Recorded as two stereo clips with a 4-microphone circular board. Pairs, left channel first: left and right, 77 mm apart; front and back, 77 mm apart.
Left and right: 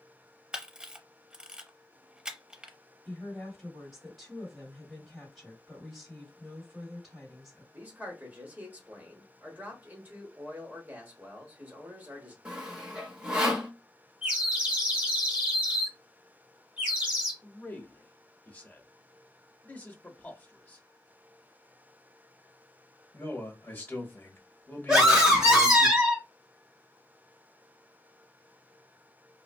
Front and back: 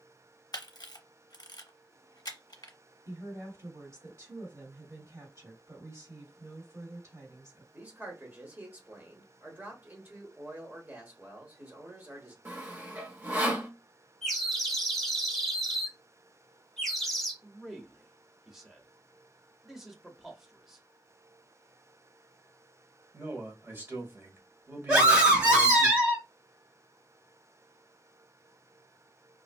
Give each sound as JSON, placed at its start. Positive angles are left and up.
{"t": 0.5, "sound": "a camera shutter", "azimuth_deg": -10, "distance_m": 0.5}
{"t": 3.0, "sound": "a woman speaking", "azimuth_deg": 175, "distance_m": 2.0}
{"t": 7.7, "sound": "a man speaking", "azimuth_deg": -135, "distance_m": 1.1}
{"t": 12.4, "sound": "sawing", "azimuth_deg": -155, "distance_m": 0.9}
{"t": 14.2, "sound": "a bird", "azimuth_deg": -75, "distance_m": 1.1}
{"t": 17.4, "sound": "a man speaking", "azimuth_deg": 105, "distance_m": 0.8}
{"t": 23.1, "sound": "a man speaking", "azimuth_deg": 135, "distance_m": 1.3}
{"t": 24.9, "sound": "a scream", "azimuth_deg": -155, "distance_m": 1.1}